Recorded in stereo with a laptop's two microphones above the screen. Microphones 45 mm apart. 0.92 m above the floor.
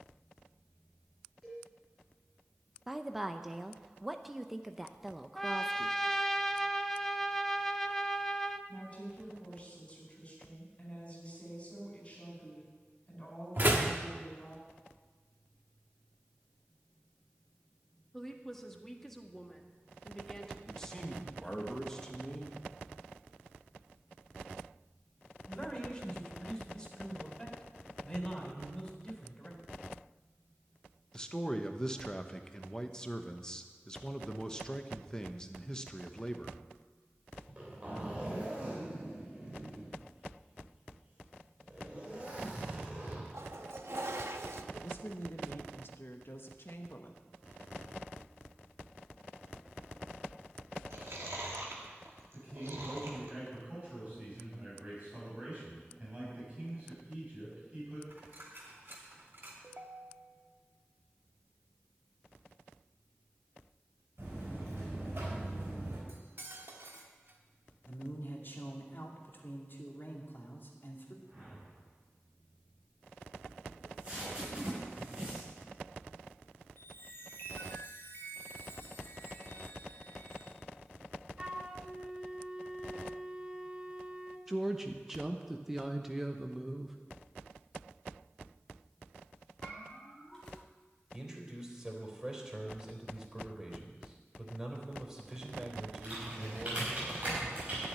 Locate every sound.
1.4 s a cowbell: 5° right (ahead or behind), 5 m
2.9 s a woman speaking: 5° right (ahead or behind), 0.5 m
5.3 s a trumpet: 5° left (ahead or behind), 0.5 m
8.7 s a woman speaking: 25° left (ahead or behind), 4 m
13.6 s a door slam: 45° right (ahead or behind), 1.2 m
18.1 s a woman speaking: 10° left (ahead or behind), 1.7 m
20.7 s a man speaking: 15° left (ahead or behind), 1.4 m
25.5 s a man speaking: 20° left (ahead or behind), 3 m
31.1 s a man speaking: 20° left (ahead or behind), 0.9 m
37.4 s a zipper: 30° right (ahead or behind), 3 m
43.3 s a toilet flushing: 70° right (ahead or behind), 0.8 m
44.7 s a woman speaking: 60° left (ahead or behind), 1.1 m
50.9 s chewing: 70° right (ahead or behind), 2.5 m
52.3 s a man speaking: 30° right (ahead or behind), 6 m
58.1 s a dropped coin: 55° right (ahead or behind), 4 m
59.6 s a ringtone: 45° right (ahead or behind), 1.0 m
64.2 s a buzzer: 65° right (ahead or behind), 5.5 m
66.1 s cutlery clinking: 60° right (ahead or behind), 1.3 m
67.9 s a man speaking: 50° left (ahead or behind), 2.5 m
71.2 s a whoosh: 40° right (ahead or behind), 7.5 m
73.8 s tape being pulled: 25° right (ahead or behind), 6 m
76.8 s a chime: 60° left (ahead or behind), 2.5 m
81.4 s a flute: 15° right (ahead or behind), 1.1 m
84.5 s a woman speaking: 5° right (ahead or behind), 0.9 m
89.6 s a bell: 10° left (ahead or behind), 3 m
91.1 s a man speaking: 15° right (ahead or behind), 3.5 m
96.0 s typing on a keyboard: 35° right (ahead or behind), 5 m